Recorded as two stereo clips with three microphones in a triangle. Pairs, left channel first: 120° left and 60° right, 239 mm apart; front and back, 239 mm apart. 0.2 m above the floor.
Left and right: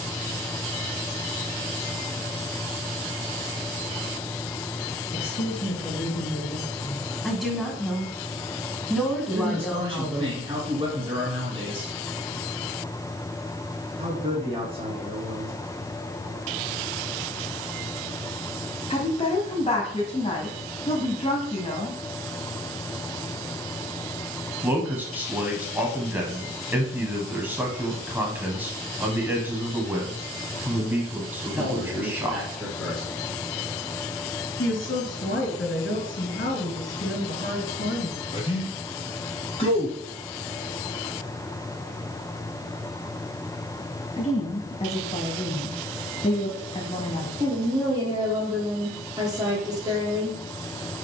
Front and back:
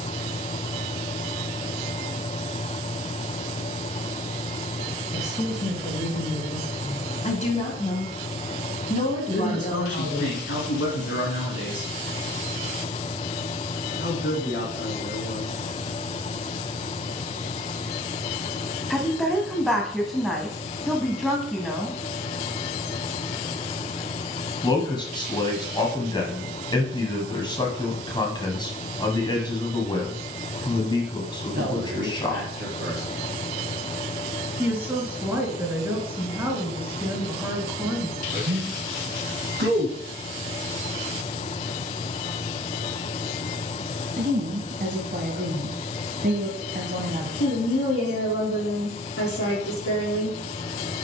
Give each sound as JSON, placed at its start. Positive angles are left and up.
{"t": 5.1, "sound": "a woman speaking", "azimuth_deg": 60, "distance_m": 4.0}
{"t": 7.2, "sound": "a woman speaking", "azimuth_deg": 30, "distance_m": 1.7}
{"t": 9.3, "sound": "a man speaking", "azimuth_deg": 10, "distance_m": 4.5}
{"t": 14.0, "sound": "a man speaking", "azimuth_deg": 0, "distance_m": 2.5}
{"t": 18.9, "sound": "a woman speaking", "azimuth_deg": 90, "distance_m": 1.1}
{"t": 24.6, "sound": "a man speaking", "azimuth_deg": 5, "distance_m": 1.3}
{"t": 31.6, "sound": "a man speaking", "azimuth_deg": -150, "distance_m": 3.0}
{"t": 34.6, "sound": "a woman speaking", "azimuth_deg": 100, "distance_m": 3.0}
{"t": 38.3, "sound": "a man speaking", "azimuth_deg": 180, "distance_m": 1.7}
{"t": 44.2, "sound": "a woman speaking", "azimuth_deg": 170, "distance_m": 1.2}
{"t": 47.4, "sound": "a woman speaking", "azimuth_deg": 15, "distance_m": 4.0}